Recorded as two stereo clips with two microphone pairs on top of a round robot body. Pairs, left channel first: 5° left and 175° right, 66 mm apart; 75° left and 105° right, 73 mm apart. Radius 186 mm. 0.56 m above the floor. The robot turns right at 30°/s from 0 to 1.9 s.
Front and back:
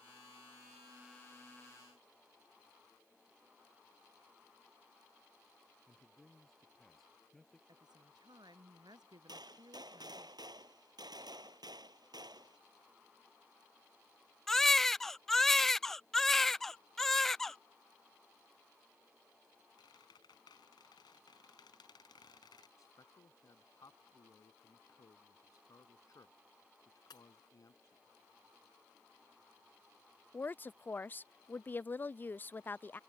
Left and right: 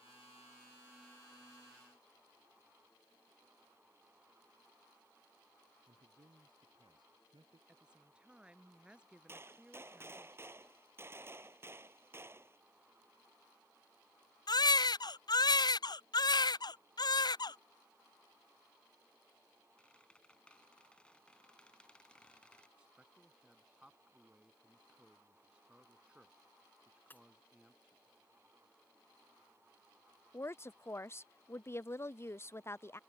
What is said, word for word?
And to bring this to pass, nothing at the same time, he has given a clear account of Speckle had hopped away from the cove with a startled chirp, which caused Amp to... Words, of course, would be of little use without the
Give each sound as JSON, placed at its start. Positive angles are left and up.
{"t": 5.9, "sound": "a man speaking", "azimuth_deg": -80}
{"t": 7.7, "sound": "a woman speaking", "azimuth_deg": 180}
{"t": 9.3, "sound": "a gunshot", "azimuth_deg": -165}
{"t": 14.5, "sound": "a baby crying", "azimuth_deg": 85}
{"t": 19.8, "sound": "a squeak", "azimuth_deg": 0}
{"t": 22.8, "sound": "a man speaking", "azimuth_deg": -25}
{"t": 27.1, "sound": "breaking glass", "azimuth_deg": 10}
{"t": 30.3, "sound": "a woman speaking", "azimuth_deg": 40}